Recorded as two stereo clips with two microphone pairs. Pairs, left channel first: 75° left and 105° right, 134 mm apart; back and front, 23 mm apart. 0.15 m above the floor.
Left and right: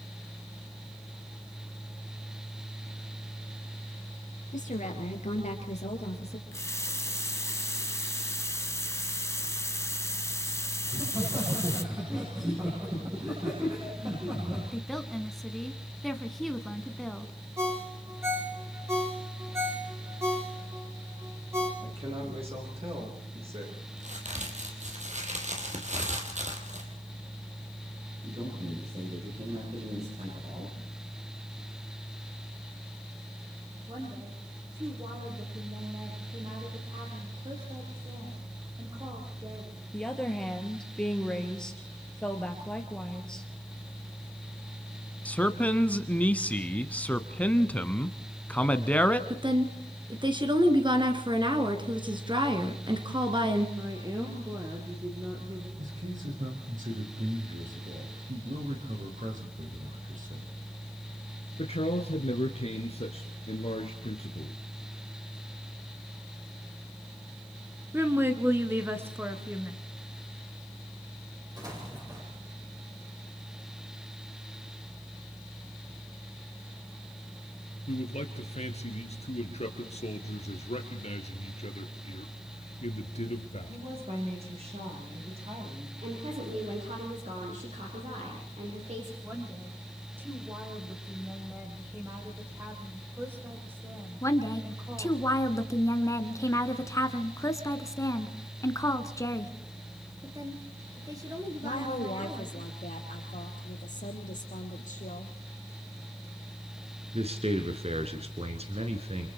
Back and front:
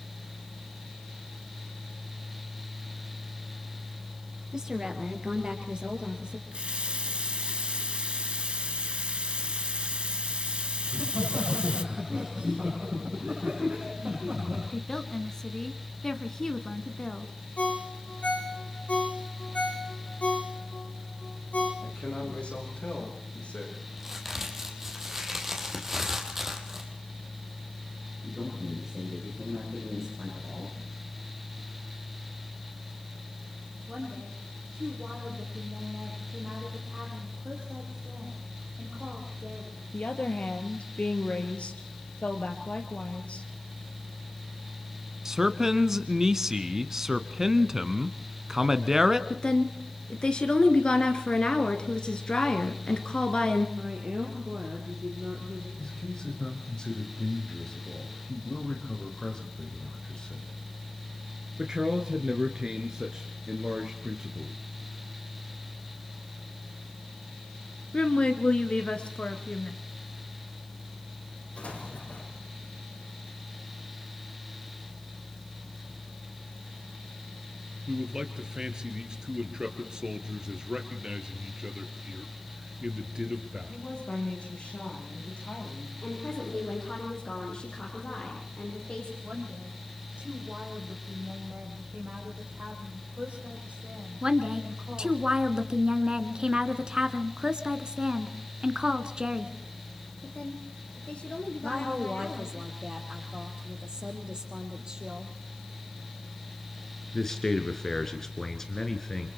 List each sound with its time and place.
4.5 s a woman speaking: 60° left, 4 m; by 6.4 s 40° left, 4 m
6.5 s a running tap: 15° left, 1.0 m
10.8 s laughter: 40° right, 9 m
14.7 s a woman speaking: 165° left, 1.4 m
17.6 s a ringtone: 175° right, 4.5 m
21.8 s a man speaking: 145° right, 10 m
24.0 s a crack: 75° right, 3 m
28.2 s a man speaking: 65° right, 8 m
33.9 s a woman speaking: 50° right, 6 m
39.9 s a woman speaking: 160° left, 3 m
45.2 s a man speaking: 20° left, 1.1 m
49.3 s a woman speaking: 145° right, 2.5 m
53.8 s a woman speaking: 40° right, 4 m
55.8 s a man speaking: 120° right, 5.5 m
61.6 s a man speaking: 55° left, 1.9 m
67.9 s a woman speaking: 170° right, 2 m
71.6 s an explosion: 165° right, 6 m
77.9 s a man speaking: 55° left, 2.5 m
83.7 s a woman speaking: 145° right, 10 m
86.0 s a woman speaking: 130° right, 6 m
89.2 s a woman speaking: 30° right, 7 m
94.2 s a woman speaking: 25° left, 1.6 m
100.2 s a woman speaking: 165° right, 3 m
101.6 s a woman speaking: 55° left, 4 m
107.1 s a man speaking: 115° right, 1.5 m